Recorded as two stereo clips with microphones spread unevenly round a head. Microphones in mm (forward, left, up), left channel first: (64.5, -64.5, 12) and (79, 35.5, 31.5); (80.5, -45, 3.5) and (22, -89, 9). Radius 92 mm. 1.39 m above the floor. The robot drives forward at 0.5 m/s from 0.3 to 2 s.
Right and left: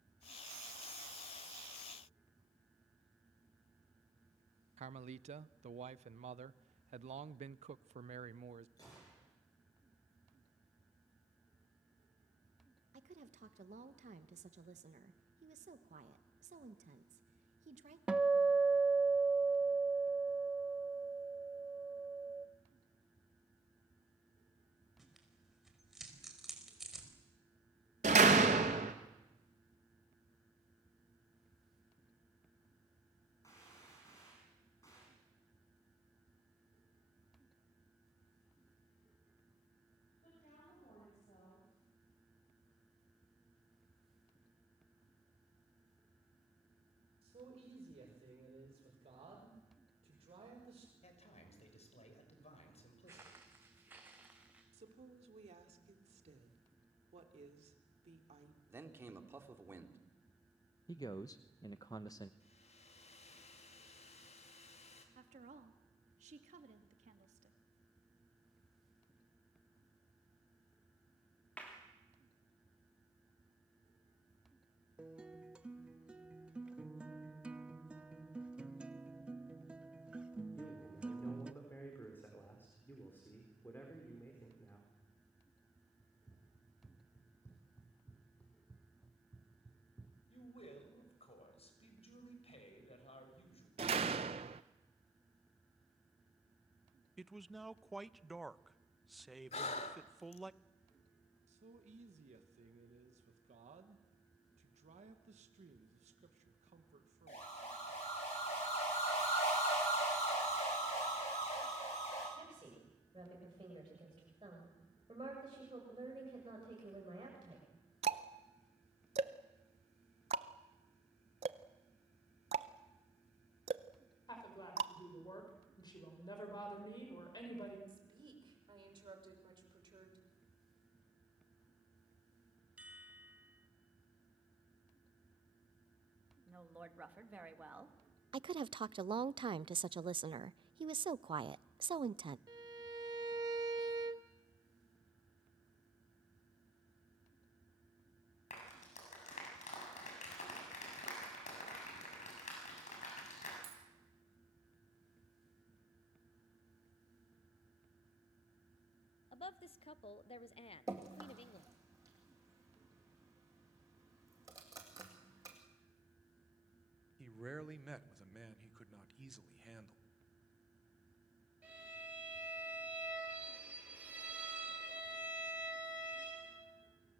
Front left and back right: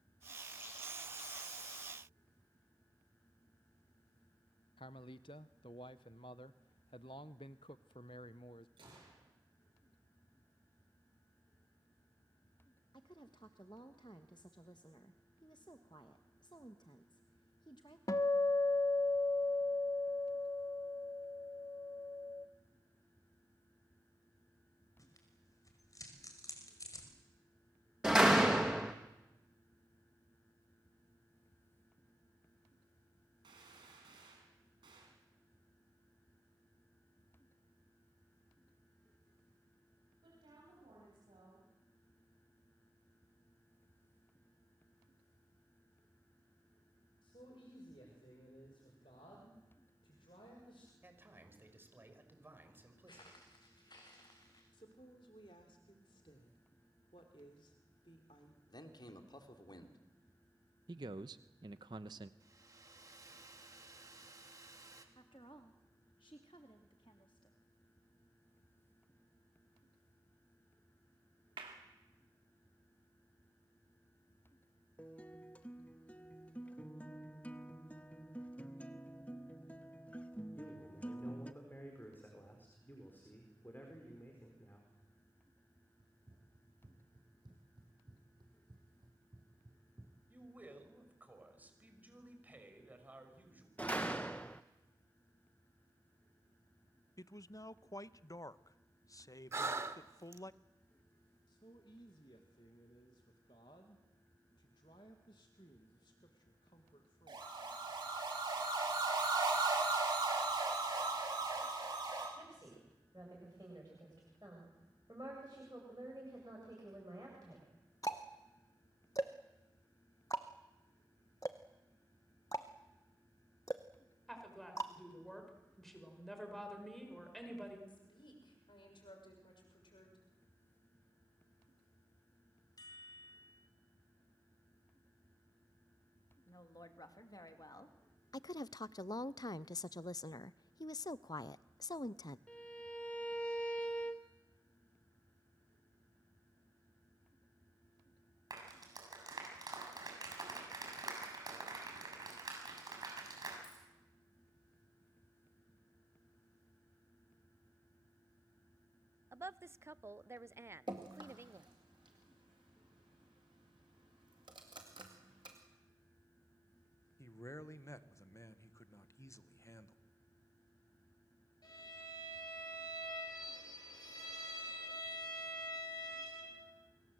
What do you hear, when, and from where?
4.8 s a man speaking: 75° left, 0.6 m
8.8 s a gunshot: 170° right, 7.5 m
12.9 s a woman speaking: 105° left, 1.1 m
18.1 s a guitar: 15° left, 1.0 m
25.0 s tearing paper: 5° right, 5.5 m
28.0 s a door slam: 135° left, 1.3 m
33.4 s a gunshot: 175° right, 4 m
40.2 s a woman speaking: 145° right, 8.5 m
47.2 s a man speaking: 65° left, 6 m
51.0 s a man speaking: 85° right, 6 m
53.1 s footsteps: 20° left, 7 m; by 54.6 s 5° left, 6 m
54.7 s a woman speaking: 75° left, 3 m
58.7 s a man speaking: 20° left, 3 m
60.9 s a man speaking: 175° right, 0.7 m
62.4 s a hair dryer: 105° right, 3 m
65.2 s a woman speaking: 100° left, 2.0 m
71.6 s a clap: 175° left, 2.5 m
75.0 s a guitar: 100° left, 0.6 m
80.5 s a man speaking: 25° right, 5 m
86.0 s running footsteps: 175° right, 5.5 m; by 90.2 s 155° left, 3 m
90.3 s a man speaking: 75° right, 6.5 m
93.8 s a door slam: 120° left, 0.6 m
97.2 s a man speaking: 5° right, 1.0 m
99.5 s breathing: 120° right, 1.4 m
101.5 s a man speaking: 80° left, 2.0 m
107.3 s a siren: 140° right, 9 m; by 112.3 s 125° right, 13 m
112.4 s a woman speaking: 145° left, 7.5 m
118.0 s ticking: 110° left, 0.7 m
124.3 s a woman speaking: 50° right, 5.5 m
127.9 s a woman speaking: 45° left, 6.5 m
132.8 s a chime: 10° left, 4 m
136.5 s a woman speaking: 5° left, 3 m
138.3 s a woman speaking: 40° left, 0.5 m
142.5 s a violin: 120° left, 0.7 m
148.5 s a clap: 115° right, 7 m
153.6 s a dropped coin: 90° left, 3.5 m
159.3 s a woman speaking: 85° right, 0.9 m
160.9 s dripping: 155° left, 1.8 m
167.2 s a man speaking: 5° right, 1.5 m
171.6 s a violin: 10° left, 9 m